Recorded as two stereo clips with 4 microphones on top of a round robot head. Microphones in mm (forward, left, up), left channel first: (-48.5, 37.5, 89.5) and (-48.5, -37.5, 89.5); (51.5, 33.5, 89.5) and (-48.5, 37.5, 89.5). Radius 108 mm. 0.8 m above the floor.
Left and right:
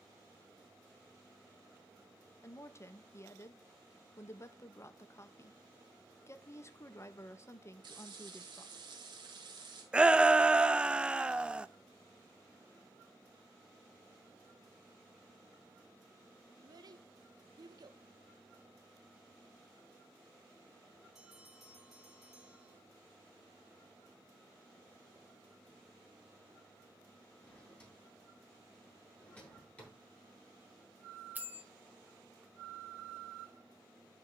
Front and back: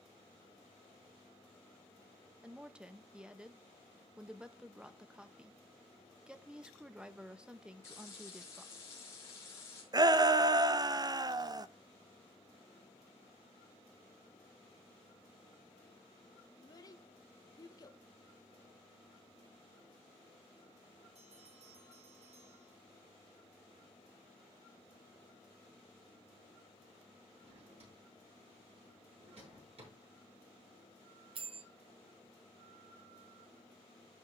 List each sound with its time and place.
2.4 s a woman speaking: 100° left, 1.0 m
7.8 s frying: 65° right, 3 m
9.9 s a shout: 160° right, 0.7 m
16.6 s a child speaking: 55° right, 1.0 m
21.1 s a bell: 175° right, 3.5 m
27.4 s a drawer: 160° left, 7 m
31.4 s a bell: 155° right, 2 m